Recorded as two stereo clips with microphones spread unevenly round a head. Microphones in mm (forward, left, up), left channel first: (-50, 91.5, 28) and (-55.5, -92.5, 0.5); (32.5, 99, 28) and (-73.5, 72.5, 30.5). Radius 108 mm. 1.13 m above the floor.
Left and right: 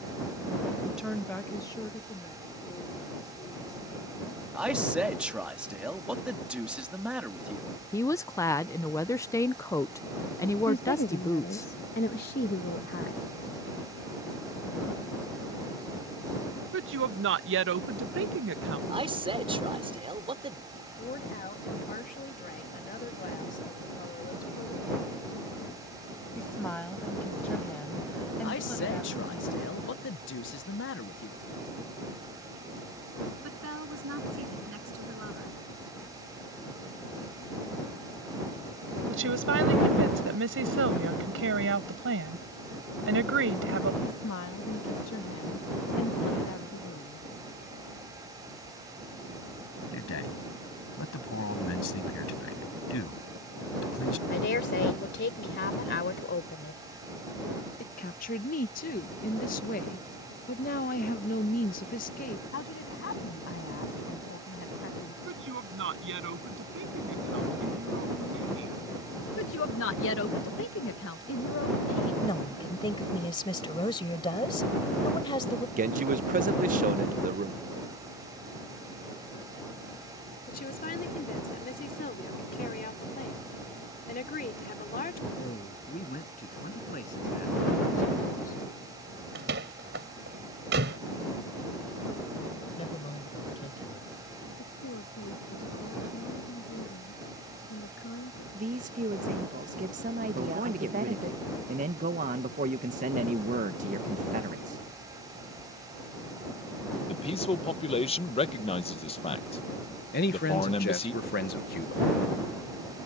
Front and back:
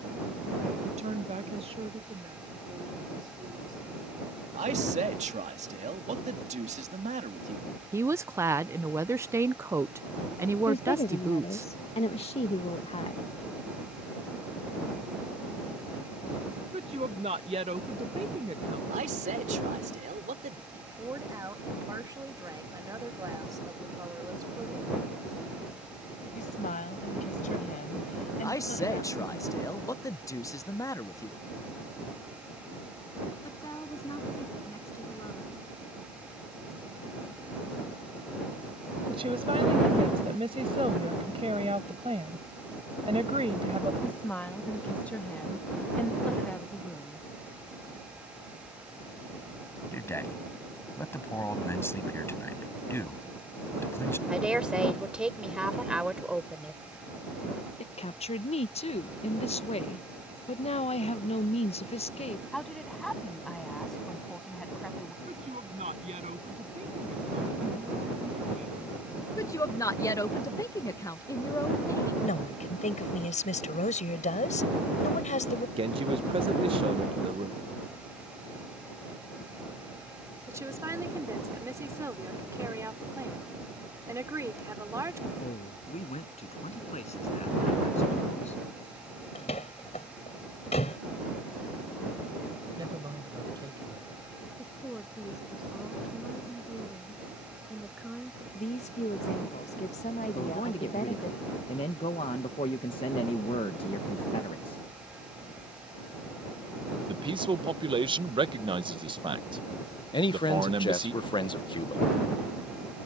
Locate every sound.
0.8 s a woman speaking: 165° right; by 3.8 s 145° left
4.5 s a man speaking: 175° right
7.9 s a woman speaking: 160° left
10.7 s a woman speaking: 40° left
16.7 s a woman speaking: 105° right
18.9 s a man speaking: 155° right
20.8 s a woman speaking: 135° left
26.4 s a woman speaking: 5° left
28.4 s a man speaking: 70° left
33.4 s a woman speaking: 60° right
39.1 s a woman speaking: 100° right
44.0 s a woman speaking: 90° left
49.9 s a man speaking: 85° left
54.3 s a woman speaking: 115° left
57.8 s a woman speaking: 35° left
62.5 s a woman speaking: 100° left
65.2 s a woman speaking: 105° right
69.4 s a woman speaking: 70° left
72.2 s a woman speaking: 20° left
75.8 s a man speaking: 125° right
80.5 s a woman speaking: 130° left
85.4 s a man speaking: 30° left
89.3 s a door slam: 45° right
92.8 s a man speaking: 145° left
94.6 s a woman speaking: 110° left
98.5 s a woman speaking: 35° right
100.3 s a man speaking: 40° right
107.1 s a man speaking: 150° left
110.1 s a man speaking: 50° left